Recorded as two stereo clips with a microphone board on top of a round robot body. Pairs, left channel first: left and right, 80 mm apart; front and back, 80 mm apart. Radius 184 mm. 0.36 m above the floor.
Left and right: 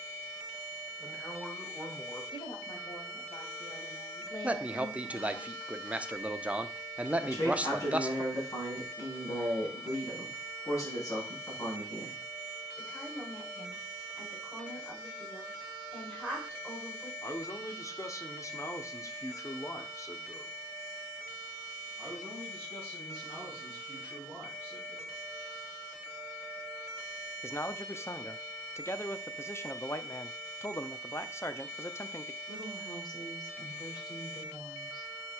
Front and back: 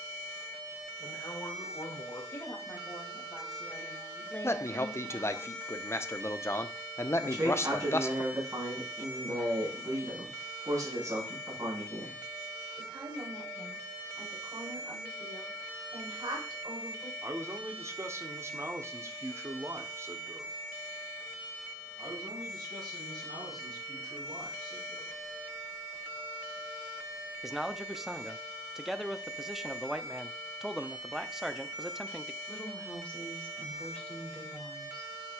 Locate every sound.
1.0 s a man speaking: 20° left, 2.5 m
2.3 s a woman speaking: 60° left, 3 m
4.4 s a man speaking: 25° right, 1.0 m
7.2 s a man speaking: 135° left, 5 m
12.8 s a woman speaking: 170° left, 4.5 m
17.2 s a man speaking: 130° left, 1.5 m
22.0 s a man speaking: 150° left, 5.5 m
27.4 s a man speaking: 95° left, 0.9 m
32.5 s a woman speaking: 75° left, 2.5 m